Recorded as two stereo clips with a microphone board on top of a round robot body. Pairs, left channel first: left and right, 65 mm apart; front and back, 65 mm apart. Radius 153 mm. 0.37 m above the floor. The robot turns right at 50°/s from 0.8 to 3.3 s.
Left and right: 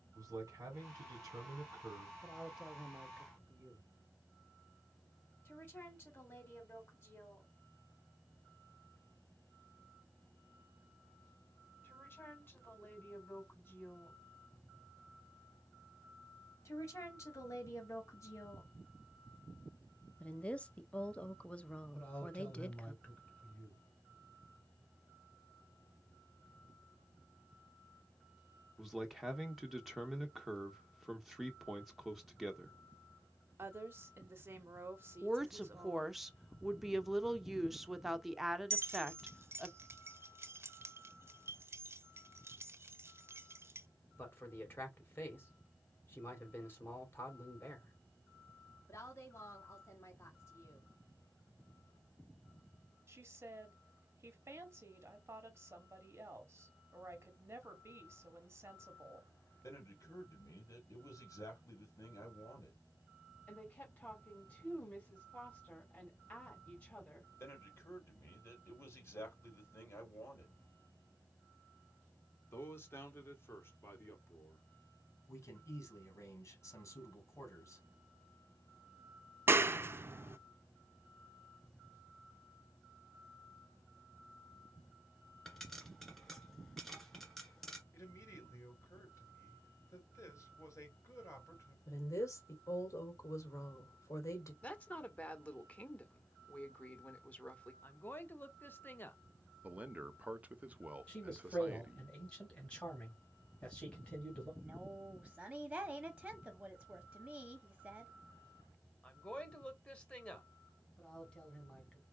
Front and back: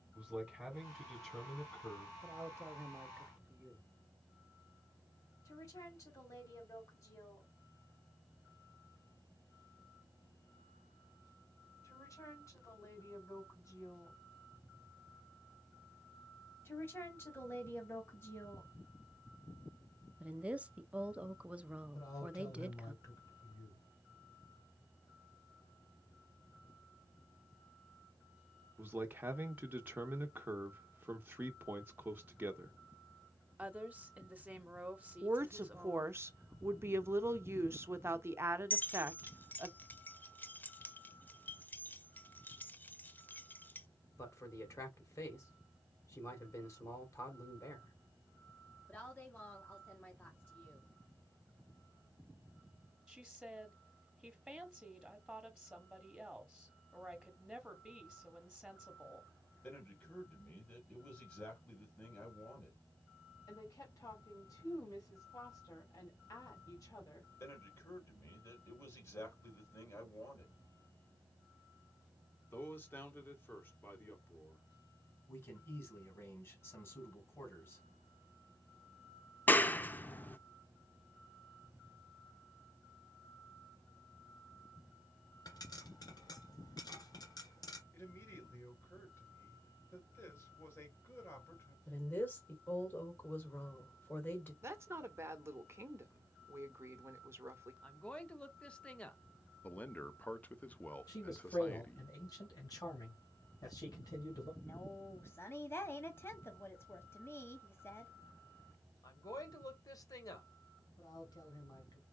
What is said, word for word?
It was like having to determine a curve. But I would tell him I could be you. To return to the Lady of Rokujou. To return to the Lady of Rokujou. To return to the Lady of Rokujou. But in this, the old oak was wrong, for they did come. It was like having to determine a curve from three points close together. Others in the same row of seats. Words, of course, would be of little use without the added effect of... But for the attractive face, she might have been a small toddling bear. But all day long, I'll send my thoughts to you. She said, he fancied I thought of somebody else, or I could never be so insensible. Then it occurred to me that it was exactly the thing I wanted. And they kept talking to Missus Foster and at each other. Then it occurred to me that it was exactly the thing I wanted. Though astounded at first by the uproar, we can easily arrange some suitable quarters. It immediately occurred to me that this was a good opportunity. But in this, the old oak was wrong, for they did... That's not a bad little kingdom, we agreed when it was roughly... I'm going to look this thing up. The lender parts with his wealth. She was frail and ancient and charming, as she continued to look... No, Sonny, that ain't a tenth of what it's worth to me, he said. I'm going to look this thing up. But I'll tell him I took...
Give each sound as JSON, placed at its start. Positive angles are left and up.
{"t": 0.1, "sound": "a man speaking", "azimuth_deg": -105, "distance_m": 3.0}
{"t": 2.2, "sound": "a man speaking", "azimuth_deg": 180, "distance_m": 1.3}
{"t": 5.5, "sound": "a woman speaking", "azimuth_deg": 35, "distance_m": 3.0}
{"t": 11.8, "sound": "a woman speaking", "azimuth_deg": 40, "distance_m": 3.5}
{"t": 16.6, "sound": "a woman speaking", "azimuth_deg": 55, "distance_m": 3.0}
{"t": 20.2, "sound": "a woman speaking", "azimuth_deg": 135, "distance_m": 0.9}
{"t": 21.9, "sound": "a man speaking", "azimuth_deg": 25, "distance_m": 3.5}
{"t": 28.8, "sound": "a man speaking", "azimuth_deg": -175, "distance_m": 1.2}
{"t": 33.6, "sound": "a woman speaking", "azimuth_deg": -120, "distance_m": 1.1}
{"t": 35.2, "sound": "a woman speaking", "azimuth_deg": -170, "distance_m": 1.0}
{"t": 38.7, "sound": "keys jangling", "azimuth_deg": -55, "distance_m": 0.9}
{"t": 44.2, "sound": "a man speaking", "azimuth_deg": 40, "distance_m": 3.0}
{"t": 48.9, "sound": "a woman speaking", "azimuth_deg": 55, "distance_m": 1.7}
{"t": 53.1, "sound": "a woman speaking", "azimuth_deg": -100, "distance_m": 1.6}
{"t": 59.6, "sound": "a man speaking", "azimuth_deg": 60, "distance_m": 2.5}
{"t": 63.5, "sound": "a woman speaking", "azimuth_deg": 25, "distance_m": 3.0}
{"t": 67.4, "sound": "a man speaking", "azimuth_deg": 45, "distance_m": 3.5}
{"t": 72.5, "sound": "a man speaking", "azimuth_deg": 50, "distance_m": 2.0}
{"t": 75.3, "sound": "a man speaking", "azimuth_deg": 50, "distance_m": 3.0}
{"t": 79.5, "sound": "a clap", "azimuth_deg": -50, "distance_m": 0.8}
{"t": 85.5, "sound": "a pop", "azimuth_deg": 5, "distance_m": 2.0}
{"t": 87.9, "sound": "a man speaking", "azimuth_deg": 50, "distance_m": 3.5}
{"t": 91.9, "sound": "a woman speaking", "azimuth_deg": 60, "distance_m": 1.9}
{"t": 94.6, "sound": "a woman speaking", "azimuth_deg": 150, "distance_m": 1.4}
{"t": 97.8, "sound": "a woman speaking", "azimuth_deg": 60, "distance_m": 1.2}
{"t": 99.6, "sound": "a man speaking", "azimuth_deg": -45, "distance_m": 1.1}
{"t": 101.1, "sound": "a man speaking", "azimuth_deg": 20, "distance_m": 2.0}
{"t": 104.6, "sound": "a woman speaking", "azimuth_deg": -25, "distance_m": 1.4}
{"t": 109.0, "sound": "a woman speaking", "azimuth_deg": 20, "distance_m": 2.0}
{"t": 111.0, "sound": "a man speaking", "azimuth_deg": 15, "distance_m": 2.5}